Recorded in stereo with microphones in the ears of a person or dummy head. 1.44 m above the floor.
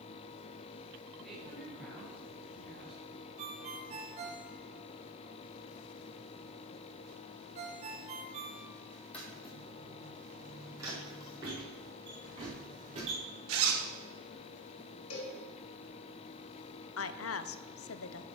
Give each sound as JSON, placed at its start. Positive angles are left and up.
{"t": 1.2, "sound": "a man speaking", "side_deg": 0, "distance_m": 4.5}
{"t": 3.4, "sound": "a ringtone", "side_deg": -35, "distance_m": 1.3}
{"t": 9.1, "sound": "footsteps", "side_deg": 10, "distance_m": 2.5}
{"t": 13.5, "sound": "a zipper", "side_deg": -85, "distance_m": 1.7}
{"t": 15.1, "sound": "a cowbell", "side_deg": 90, "distance_m": 4.5}
{"t": 17.0, "sound": "a woman speaking", "side_deg": 70, "distance_m": 0.8}